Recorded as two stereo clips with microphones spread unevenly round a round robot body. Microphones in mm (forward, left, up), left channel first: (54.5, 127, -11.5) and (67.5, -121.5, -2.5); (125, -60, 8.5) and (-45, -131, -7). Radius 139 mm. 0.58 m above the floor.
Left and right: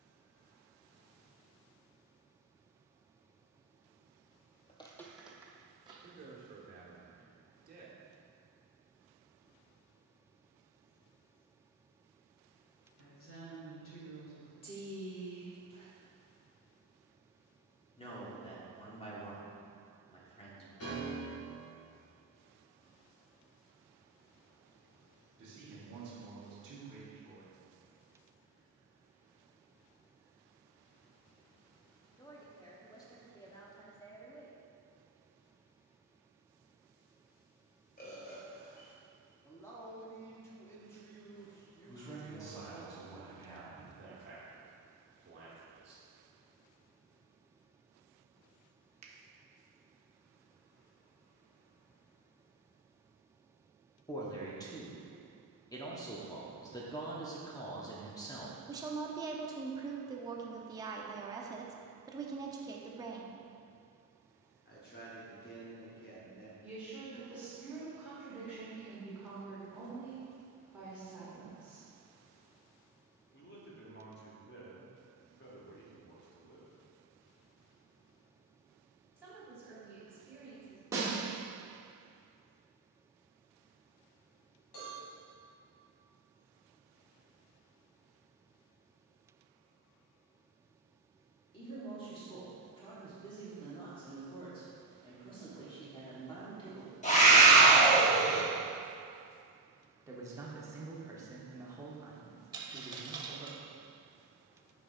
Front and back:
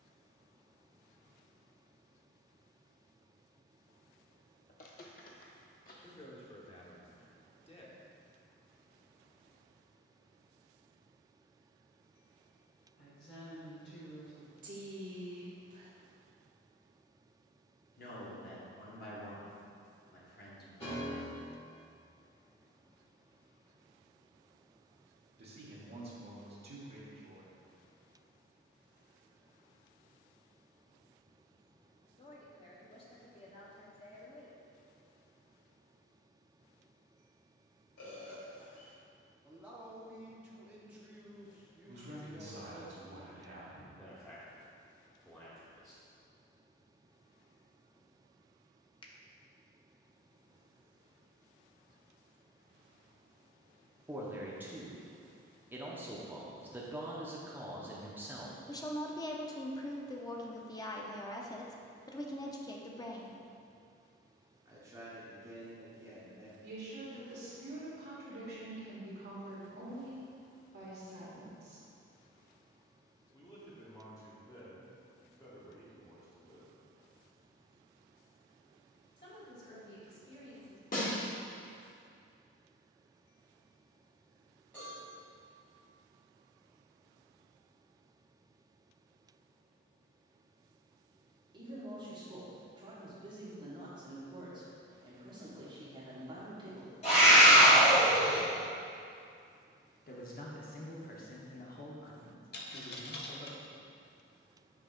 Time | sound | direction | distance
4.7 | footsteps | 35° left | 0.7 m
6.0 | a man speaking | 35° right | 1.4 m
13.0 | a woman speaking | 65° left | 1.8 m
14.6 | a woman speaking | 160° left | 1.0 m
18.0 | a man speaking | 35° left | 1.4 m
20.8 | a piano | 90° left | 2 m
25.4 | a man speaking | 135° right | 1.2 m
32.2 | a woman speaking | 40° left | 0.6 m
38.0 | a bird | 40° left | 1.6 m
39.5 | a man speaking | 145° left | 0.7 m
41.9 | a man speaking | 170° left | 1.6 m
44.0 | a man speaking | 50° right | 1.3 m
49.0 | a finger snap | 35° right | 0.8 m
54.1 | a man speaking | 145° left | 0.6 m
58.7 | a woman speaking | 30° right | 0.6 m
64.7 | a man speaking | 135° left | 0.9 m
66.6 | a woman speaking | 170° right | 1.7 m
73.3 | a man speaking | 95° left | 1.0 m
79.2 | a woman speaking | 5° right | 2 m
80.9 | a snare drum | 10° right | 1.3 m
84.7 | a cowbell | 110° left | 2 m
91.5 | a woman speaking | 155° left | 1.3 m
97.0 | a scream | 60° left | 1.4 m
100.1 | a man speaking | 10° right | 1.0 m
102.5 | a dropped coin | 10° right | 0.9 m